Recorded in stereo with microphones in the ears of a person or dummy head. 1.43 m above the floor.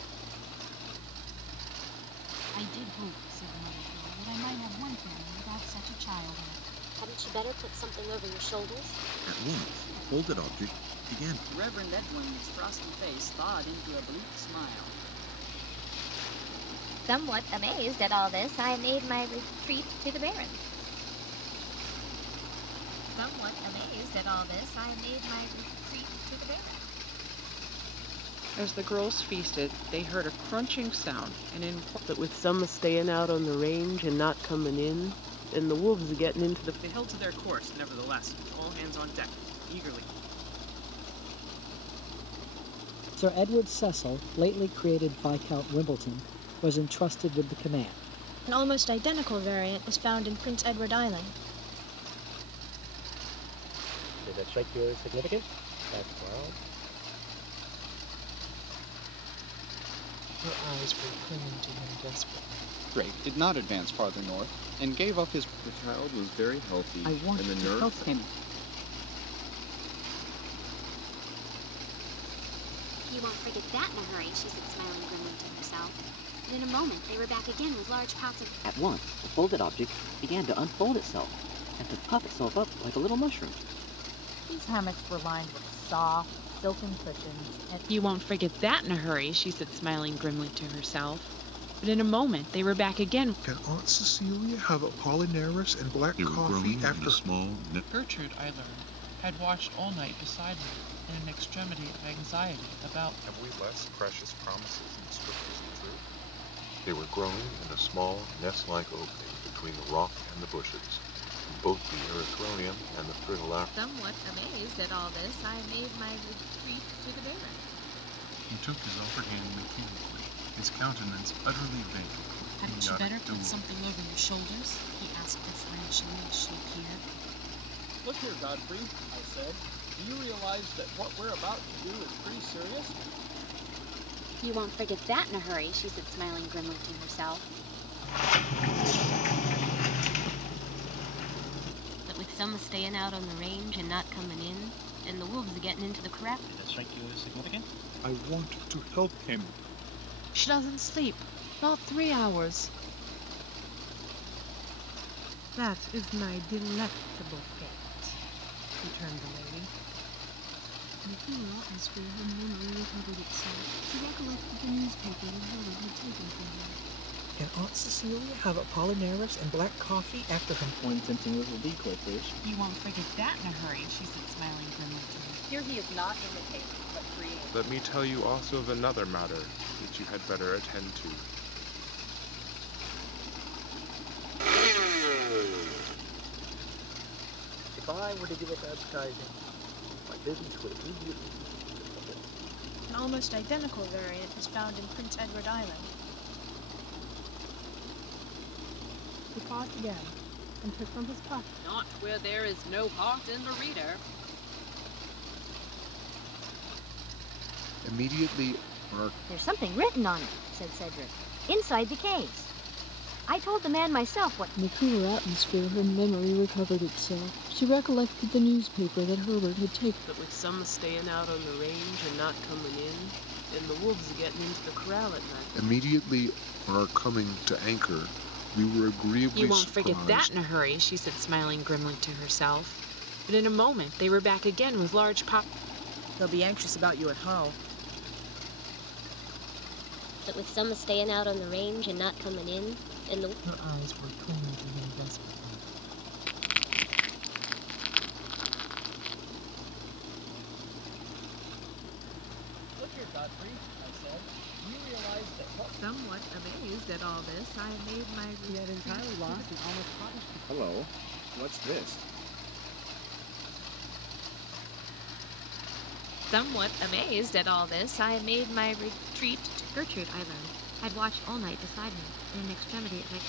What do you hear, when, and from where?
2.5 s a woman speaking: 35° right (ahead or behind); by 6.6 s 20° right (ahead or behind)
7.0 s a woman speaking: 30° right (ahead or behind)
9.3 s a man speaking: 65° right (ahead or behind)
11.5 s a man speaking: 80° right
17.1 s a woman speaking: 15° right (ahead or behind)
23.2 s a woman speaking: 80° right
28.6 s a woman speaking: 5° right (ahead or behind)
32.1 s a woman speaking: 10° left (ahead or behind)
36.8 s a man speaking: 80° right
43.2 s a man speaking: 35° left (ahead or behind)
48.5 s a woman speaking: 25° right (ahead or behind)
54.3 s a man speaking: 50° right (ahead or behind)
60.4 s a woman speaking: 25° right (ahead or behind)
63.0 s a man speaking: 30° right (ahead or behind)
65.6 s a man speaking: 70° left (ahead or behind)
67.0 s a man speaking: 80° left
73.1 s a woman speaking: 90° right
78.6 s a man speaking: 45° left (ahead or behind)
84.5 s a woman speaking: 25° left (ahead or behind)
87.9 s a woman speaking: centre (ahead or behind)
93.4 s a man speaking: 65° left (ahead or behind)
96.2 s a man speaking: 45° right (ahead or behind)
97.9 s a woman speaking: 40° right (ahead or behind)
103.3 s a man speaking: 60° right (ahead or behind)
106.9 s a man speaking: 25° left (ahead or behind)
113.8 s a woman speaking: 20° right (ahead or behind)
118.5 s a man speaking: 85° right
122.6 s a woman speaking: 55° right (ahead or behind)
128.0 s a man speaking: 30° right (ahead or behind)
134.4 s a woman speaking: 15° right (ahead or behind)
138.0 s a sliding door: 40° left (ahead or behind)
142.1 s a woman speaking: 5° right (ahead or behind)
146.5 s a man speaking: 35° left (ahead or behind)
148.0 s a man speaking: 55° right (ahead or behind)
150.3 s a woman speaking: 70° left (ahead or behind)
155.6 s a woman speaking: 10° right (ahead or behind)
161.0 s a woman speaking: 70° right (ahead or behind)
167.4 s a man speaking: 50° right (ahead or behind)
170.8 s a man speaking: 45° left (ahead or behind)
172.4 s a woman speaking: 55° right (ahead or behind)
175.5 s a woman speaking: 15° left (ahead or behind)
177.5 s a man speaking: 70° left (ahead or behind)
184.4 s a blender: 55° right (ahead or behind)
187.8 s a man speaking: 20° right (ahead or behind)
192.9 s a woman speaking: 65° left (ahead or behind)
199.3 s a woman speaking: 15° right (ahead or behind)
201.6 s a woman speaking: 70° left (ahead or behind)
207.8 s a man speaking: 60° right (ahead or behind)
209.3 s a woman speaking: 15° right (ahead or behind)
214.6 s a woman speaking: 25° left (ahead or behind)
220.1 s a woman speaking: 75° left (ahead or behind)
225.6 s a man speaking: 75° left (ahead or behind)
229.3 s a woman speaking: 75° right (ahead or behind)
236.2 s a woman speaking: 75° right (ahead or behind)
240.3 s a woman speaking: 35° left (ahead or behind)
243.4 s a woman speaking: 80° right
246.3 s crushing: 10° left (ahead or behind)
252.8 s a man speaking: 45° right (ahead or behind)
255.8 s a woman speaking: 60° right (ahead or behind)
258.5 s a man speaking: 55° right (ahead or behind)
260.5 s a man speaking: 50° right (ahead or behind)
266.3 s a woman speaking: 70° left (ahead or behind)
269.7 s a woman speaking: 10° right (ahead or behind)